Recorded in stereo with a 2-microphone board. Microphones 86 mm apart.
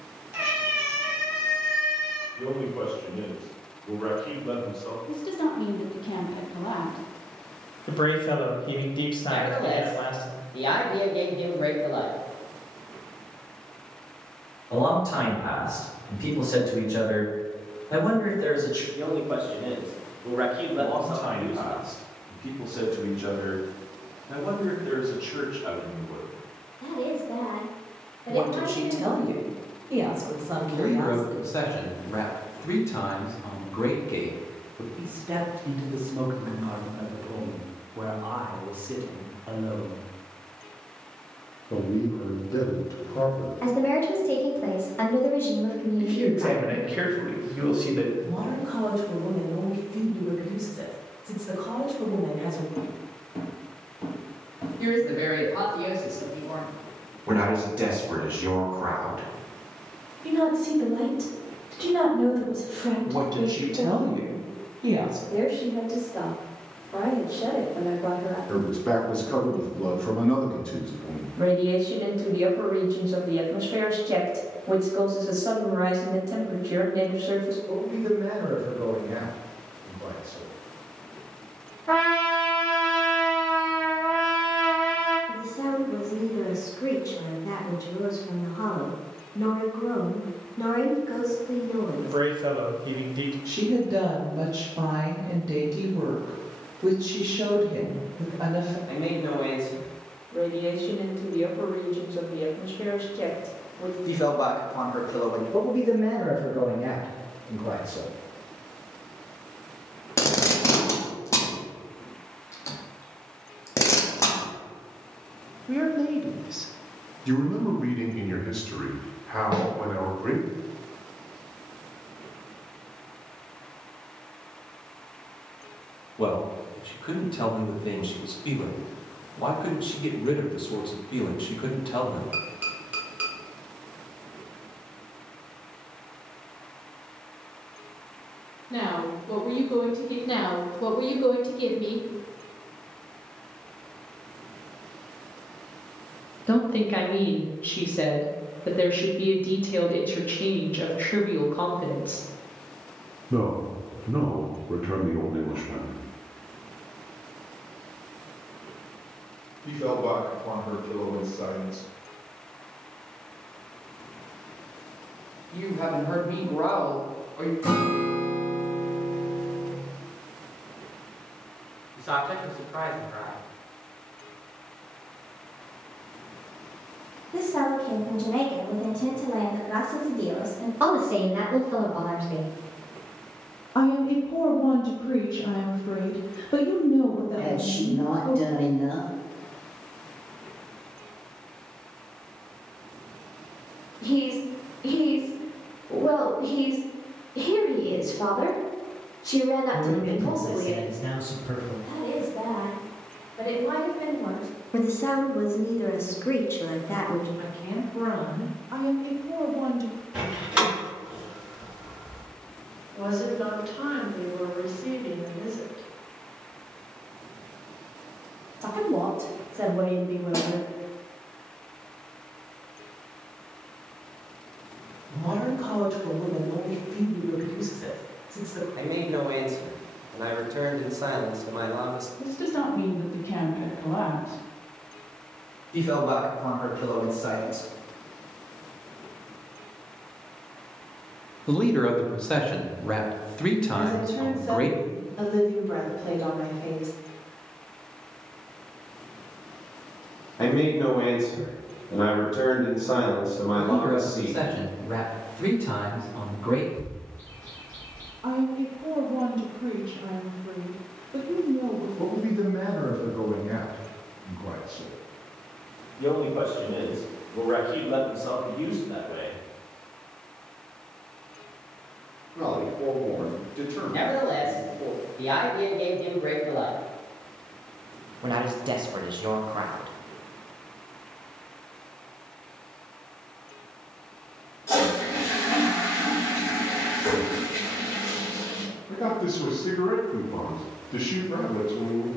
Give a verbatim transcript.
The only question is, will Rakib let himself? This does not mean that the camp had collapsed. The brave fellow, heaving deep sighs, began at last. The idea gave him great delight. A long time passed, and people said to each other, I wonder if there is a tr- The only question is, will Rakib let himself? A long time passed, and people said to each other, I wonder if there is a church out in the wood. That is bad. But what did she tell you? He asked with some curiosity. We broke the procession, rapped three times on the great gate. We stepped into the smoking compartment of the home, where I was sitting alone. But we were indebted to Crawford. As the marriage was taking place under the regime of community... If you examine it carefully, you will see that... Modern college for women only feebly reproduces it, since the college for women has a... Here is the very apotheosis of the ornament. We're not as desperate as your crowd. Did you not see the light? Did you not know there was a frantic... What did she tell you? He asked. There she had to stop. I had shed it when I brought her up. Herbert's back was covered with blood from another contusive wound. Radiation into the upper regions of the atmosphere is checked, which causes a sudden rise in the temperature near the surface. What will be the manner of her going out? Inquired Sir. The sound was neither a screech like that which rose from the hollow, nor a groan, nor any ghostly noise. The brave fellow, heaving deep. She had done much fine and dainty work, which she showed him with unaffected. I made no answer. Radiation into the upper regions of the atmosphere is checked. With he fell back upon her pillow and... What will be the manner of her going out? Inquired Sir. We are ladies. You remember reading in your history how, when our great... Well, if she couldn't tell him the things she was feeling, why couldn't she get rid of the sorts of feelings she couldn't tell him? Now, what were you going to give? Now, what were you going to give me? Don't think I mean, she said, that there should be a detailed interchange of trivial confidence. No, no, returned the old Englishman. He fell back upon her pillow in silence. You haven't heard me growl, or you... He saw a touch of surprise in her eye. This fellow came from Jamaica with intent to land the Gracias a Dios, and all the same, that old fellow bothers me. I am a poor one to preach, I am afraid, but you know what that means. Has she not oh. done enough? He's, he's, well, he's, here he is, Father. She ran up to him impulsively and... is now superfluous. That is bad, but it might have been worse. For the sound was neither a screech like that which... I can't run. I am a poor one to... Was it not time we were receiving a visit? Time what? Said Wayne, bewildered. Modern college for women only feebly reproduces it, since the... I made no answer, and I returned in silence to my longest... This does not mean that the camp had collapsed. He fell back upon her pillow in silence. The leader of the procession rapped three times on the great... A living breath played on my face. I made no answer, and I returned in silence to my longest seat. The leader of the procession rapped three times on the great... I am a poor one to preach, I am afraid, but you know what... What will be the manner of her going out? Inquired Sir. The only question is, will Rakib let himself be used that way? Raleigh, forewarned, determined. Nevertheless, the idea gave him great delight. We're not as desperate as your crowd. I got this with cigarette coupons to shoot rabbits when we were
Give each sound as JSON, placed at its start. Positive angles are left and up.
{"t": 0.3, "sound": "a cat meowing", "side_deg": -20, "distance_m": 1.3}
{"t": 2.4, "sound": "a man speaking", "side_deg": 5, "distance_m": 1.2}
{"t": 5.1, "sound": "a woman speaking", "side_deg": 70, "distance_m": 0.7}
{"t": 7.9, "sound": "a man speaking", "side_deg": 70, "distance_m": 0.6}
{"t": 9.3, "sound": "a man speaking", "side_deg": 80, "distance_m": 0.7}
{"t": 14.7, "sound": "a man speaking", "side_deg": 50, "distance_m": 1.8}
{"t": 18.9, "sound": "a man speaking", "side_deg": -15, "distance_m": 0.7}
{"t": 20.8, "sound": "a man speaking", "side_deg": -5, "distance_m": 1.0}
{"t": 26.8, "sound": "a woman speaking", "side_deg": 70, "distance_m": 0.9}
{"t": 28.3, "sound": "a woman speaking", "side_deg": -30, "distance_m": 0.7}
{"t": 30.7, "sound": "a man speaking", "side_deg": 35, "distance_m": 0.7}
{"t": 35.0, "sound": "a man speaking", "side_deg": -25, "distance_m": 0.6}
{"t": 41.7, "sound": "a man speaking", "side_deg": 45, "distance_m": 0.8}
{"t": 43.6, "sound": "a woman speaking", "side_deg": 25, "distance_m": 0.8}
{"t": 46.0, "sound": "a man speaking", "side_deg": -10, "distance_m": 1.0}
{"t": 48.2, "sound": "a woman speaking", "side_deg": -5, "distance_m": 1.1}
{"t": 52.8, "sound": "footsteps", "side_deg": 25, "distance_m": 1.6}
{"t": 54.8, "sound": "a woman speaking", "side_deg": 45, "distance_m": 1.8}
{"t": 57.3, "sound": "a man speaking", "side_deg": -20, "distance_m": 1.1}
{"t": 60.2, "sound": "a woman speaking", "side_deg": -5, "distance_m": 1.4}
{"t": 63.1, "sound": "a woman speaking", "side_deg": -55, "distance_m": 0.8}
{"t": 65.3, "sound": "a woman speaking", "side_deg": 40, "distance_m": 1.7}
{"t": 68.5, "sound": "a man speaking", "side_deg": 10, "distance_m": 0.9}
{"t": 71.4, "sound": "a woman speaking", "side_deg": -30, "distance_m": 0.7}
{"t": 77.7, "sound": "a man speaking", "side_deg": -30, "distance_m": 1.0}
{"t": 81.9, "sound": "a trumpet", "side_deg": 45, "distance_m": 1.4}
{"t": 85.3, "sound": "a woman speaking", "side_deg": 45, "distance_m": 1.0}
{"t": 92.0, "sound": "a man speaking", "side_deg": -65, "distance_m": 0.6}
{"t": 93.5, "sound": "a woman speaking", "side_deg": -35, "distance_m": 0.6}
{"t": 98.9, "sound": "a man speaking", "side_deg": 60, "distance_m": 1.4}
{"t": 100.3, "sound": "a woman speaking", "side_deg": 30, "distance_m": 1.1}
{"t": 104.1, "sound": "a man speaking", "side_deg": 45, "distance_m": 0.6}
{"t": 105.5, "sound": "a man speaking", "side_deg": -25, "distance_m": 1.2}
{"t": 110.2, "sound": "tape being pulled", "side_deg": 35, "distance_m": 0.5}
{"t": 115.7, "sound": "a woman speaking", "side_deg": -5, "distance_m": 0.6}
{"t": 117.2, "sound": "a man speaking", "side_deg": 5, "distance_m": 0.9}
{"t": 119.5, "sound": "a snare drum", "side_deg": -60, "distance_m": 0.6}
{"t": 126.2, "sound": "a man speaking", "side_deg": 80, "distance_m": 0.8}
{"t": 132.3, "sound": "tapping", "side_deg": -20, "distance_m": 0.7}
{"t": 138.7, "sound": "a woman speaking", "side_deg": 55, "distance_m": 1.3}
{"t": 140.3, "sound": "a woman speaking", "side_deg": 75, "distance_m": 0.6}
{"t": 146.5, "sound": "a woman speaking", "side_deg": 20, "distance_m": 0.5}
{"t": 153.3, "sound": "a man speaking", "side_deg": -15, "distance_m": 0.6}
{"t": 159.6, "sound": "a man speaking", "side_deg": 25, "distance_m": 1.8}
{"t": 165.5, "sound": "a woman speaking", "side_deg": 20, "distance_m": 0.9}
{"t": 167.6, "sound": "a guitar", "side_deg": 25, "distance_m": 1.8}
{"t": 172.0, "sound": "a man speaking", "side_deg": -5, "distance_m": 1.7}
{"t": 177.3, "sound": "a woman speaking", "side_deg": 20, "distance_m": 0.8}
{"t": 180.8, "sound": "a woman speaking", "side_deg": -20, "distance_m": 1.2}
{"t": 183.8, "sound": "a woman speaking", "side_deg": 55, "distance_m": 0.5}
{"t": 187.4, "sound": "a man speaking", "side_deg": 15, "distance_m": 1.7}
{"t": 194.0, "sound": "a woman speaking", "side_deg": 45, "distance_m": 1.2}
{"t": 199.7, "sound": "a man speaking", "side_deg": 30, "distance_m": 1.7}
{"t": 201.8, "sound": "a woman speaking", "side_deg": 55, "distance_m": 1.5}
{"t": 204.7, "sound": "a woman speaking", "side_deg": 30, "distance_m": 0.6}
{"t": 207.4, "sound": "a woman speaking", "side_deg": 30, "distance_m": 1.8}
{"t": 208.7, "sound": "a woman speaking", "side_deg": -40, "distance_m": 0.5}
{"t": 210.1, "sound": "a door slam", "side_deg": -10, "distance_m": 1.2}
{"t": 212.9, "sound": "a woman speaking", "side_deg": -5, "distance_m": 1.7}
{"t": 218.6, "sound": "a woman speaking", "side_deg": -25, "distance_m": 0.8}
{"t": 220.3, "sound": "a snare drum", "side_deg": 40, "distance_m": 0.8}
{"t": 225.1, "sound": "a woman speaking", "side_deg": 0, "distance_m": 1.8}
{"t": 228.8, "sound": "a man speaking", "side_deg": -45, "distance_m": 0.5}
{"t": 232.2, "sound": "a woman speaking", "side_deg": 30, "distance_m": 0.9}
{"t": 235.7, "sound": "a man speaking", "side_deg": 30, "distance_m": 1.5}
{"t": 241.5, "sound": "a man speaking", "side_deg": 10, "distance_m": 0.6}
{"t": 243.7, "sound": "a woman speaking", "side_deg": 35, "distance_m": 1.5}
{"t": 250.4, "sound": "a man speaking", "side_deg": 40, "distance_m": 0.7}
{"t": 253.6, "sound": "a man speaking", "side_deg": 25, "distance_m": 1.5}
{"t": 256.7, "sound": "a bird", "side_deg": 30, "distance_m": 1.6}
{"t": 258.2, "sound": "a woman speaking", "side_deg": -55, "distance_m": 0.5}
{"t": 262.0, "sound": "a man speaking", "side_deg": 0, "distance_m": 1.9}
{"t": 266.0, "sound": "a man speaking", "side_deg": 35, "distance_m": 1.5}
{"t": 272.4, "sound": "a man speaking", "side_deg": 20, "distance_m": 1.2}
{"t": 273.9, "sound": "a man speaking", "side_deg": 30, "distance_m": 1.5}
{"t": 278.2, "sound": "a man speaking", "side_deg": -65, "distance_m": 0.5}
{"t": 284.7, "sound": "a toilet flushing", "side_deg": 35, "distance_m": 1.4}
{"t": 288.9, "sound": "a man speaking", "side_deg": 65, "distance_m": 0.7}